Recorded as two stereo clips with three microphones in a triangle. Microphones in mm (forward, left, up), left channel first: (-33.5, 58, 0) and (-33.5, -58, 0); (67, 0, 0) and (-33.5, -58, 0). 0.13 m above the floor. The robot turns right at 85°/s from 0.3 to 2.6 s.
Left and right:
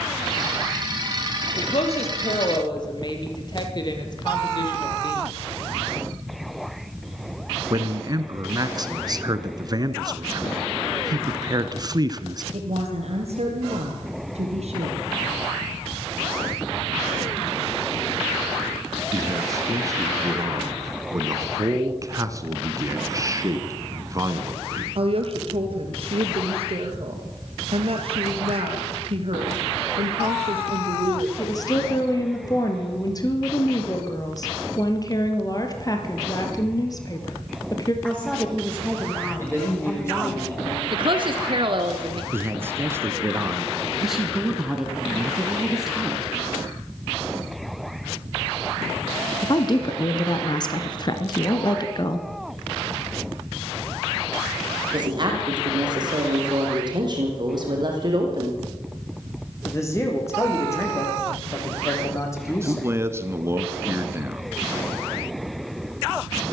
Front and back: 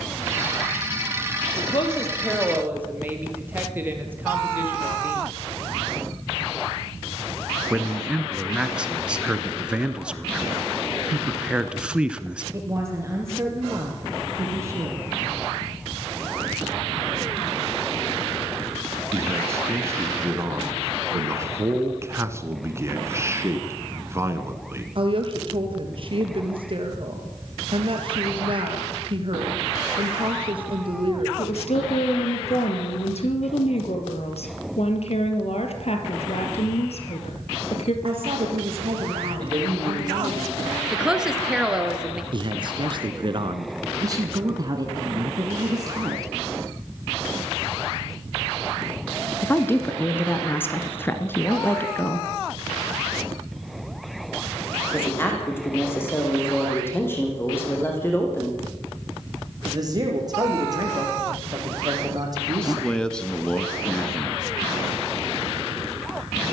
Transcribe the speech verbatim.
The closest parallelism may be detected in its compositional theme. When the Emperor Maximus heard that the Vandals were coming, he prepared to flee from the city. It was an uncertain month, to be sure. He had scarcely put on when the whole castle began to shake violently. Alyosha told him she had been hysterical, and that she was now, he heard, unconscious and delirious. It was still early in the forenoon when two little Negro girls, one carrying a large package wrapped in a newspaper, appeared. I saw that he was husband and It doesn't mean the closest parallelism. He had scarcely put it on. He should go about it with the lightest heart. If I do put you into that mask I have threatened, you won't let it go. His act which would necessarily draw the attention of those who had left it open. The vizier will tell you to drink it, but be careful not to do so. Two lads in the loft peered down.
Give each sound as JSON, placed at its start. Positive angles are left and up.
{"t": 1.6, "sound": "a woman speaking", "azimuth_deg": 50, "distance_m": 4.0}
{"t": 7.7, "sound": "a man speaking", "azimuth_deg": -75, "distance_m": 1.4}
{"t": 12.5, "sound": "a woman speaking", "azimuth_deg": -85, "distance_m": 4.0}
{"t": 19.1, "sound": "a man speaking", "azimuth_deg": -110, "distance_m": 1.8}
{"t": 24.9, "sound": "a woman speaking", "azimuth_deg": -115, "distance_m": 4.0}
{"t": 31.4, "sound": "a woman speaking", "azimuth_deg": 40, "distance_m": 3.5}
{"t": 38.0, "sound": "a woman speaking", "azimuth_deg": 170, "distance_m": 6.5}
{"t": 39.4, "sound": "a man speaking", "azimuth_deg": 160, "distance_m": 6.5}
{"t": 40.9, "sound": "a woman speaking", "azimuth_deg": -70, "distance_m": 2.0}
{"t": 42.3, "sound": "a man speaking", "azimuth_deg": -150, "distance_m": 1.7}
{"t": 44.0, "sound": "a woman speaking", "azimuth_deg": -175, "distance_m": 1.8}
{"t": 49.4, "sound": "a woman speaking", "azimuth_deg": 90, "distance_m": 1.5}
{"t": 54.9, "sound": "a woman speaking", "azimuth_deg": -40, "distance_m": 6.5}
{"t": 59.6, "sound": "a man speaking", "azimuth_deg": 155, "distance_m": 6.5}
{"t": 62.5, "sound": "a man speaking", "azimuth_deg": -45, "distance_m": 1.5}